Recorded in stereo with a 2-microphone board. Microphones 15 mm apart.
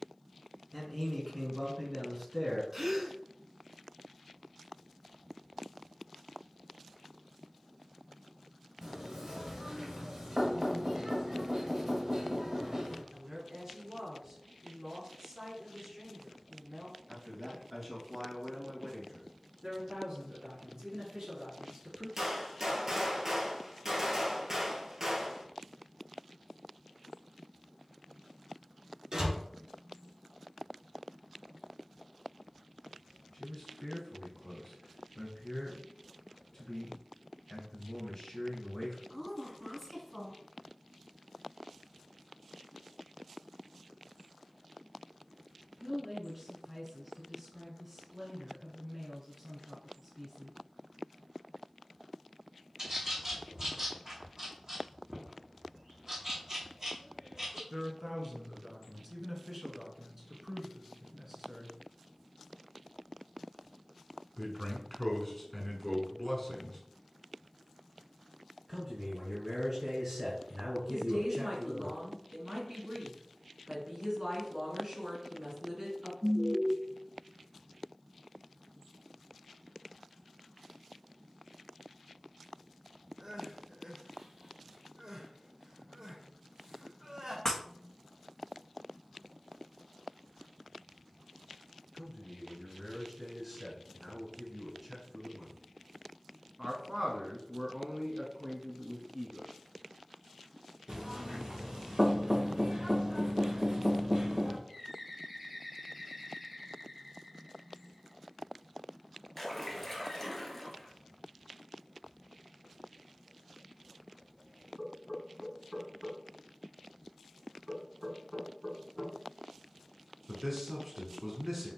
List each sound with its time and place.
0.7 s a man speaking: 10° right (ahead or behind), 1.3 m
2.7 s a gasp: 20° right (ahead or behind), 0.8 m
8.8 s knocking: 35° right (ahead or behind), 2.5 m
13.1 s a woman speaking: 35° right (ahead or behind), 1.8 m
17.1 s a man speaking: 15° right (ahead or behind), 2.0 m
19.6 s a man speaking: 40° right (ahead or behind), 2 m
22.2 s a gunshot: 35° right (ahead or behind), 1.3 m
29.1 s a door slam: 45° right (ahead or behind), 1.9 m
33.3 s a man speaking: 35° left (ahead or behind), 1.7 m
39.1 s a woman speaking: 20° left (ahead or behind), 1.4 m
45.8 s a woman speaking: 5° right (ahead or behind), 1.5 m
52.8 s a bird: 40° right (ahead or behind), 1.6 m
57.7 s a man speaking: 15° right (ahead or behind), 1.2 m
64.4 s a man speaking: 20° left (ahead or behind), 1.0 m
68.7 s a man speaking: 20° right (ahead or behind), 1.7 m
70.9 s a woman speaking: 35° right (ahead or behind), 2.0 m
76.2 s an alarm: 45° right (ahead or behind), 1.7 m
83.2 s crying: 40° right (ahead or behind), 1.7 m
87.5 s breaking glass: 25° left (ahead or behind), 1.0 m
91.9 s a man speaking: 5° right (ahead or behind), 1.6 m
96.6 s a man speaking: 20° right (ahead or behind), 1.1 m
100.9 s knocking: 45° right (ahead or behind), 1.6 m
104.7 s a bird: 15° right (ahead or behind), 1.3 m
109.4 s a splash: 15° left (ahead or behind), 1.2 m
114.8 s knocking: 25° left (ahead or behind), 1.3 m
120.3 s a man speaking: 10° right (ahead or behind), 1.1 m